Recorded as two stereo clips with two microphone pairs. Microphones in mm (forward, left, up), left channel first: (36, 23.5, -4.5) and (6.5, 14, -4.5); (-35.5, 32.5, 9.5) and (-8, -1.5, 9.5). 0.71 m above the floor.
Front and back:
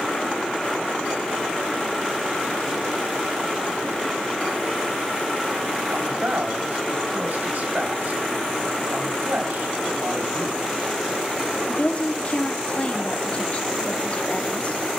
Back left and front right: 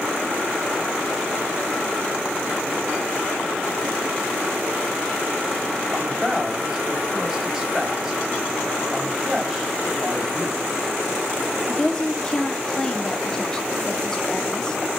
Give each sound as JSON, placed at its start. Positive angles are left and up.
{"t": 5.9, "sound": "a man speaking", "azimuth_deg": -140, "distance_m": 4.0}
{"t": 11.7, "sound": "a woman speaking", "azimuth_deg": 55, "distance_m": 1.6}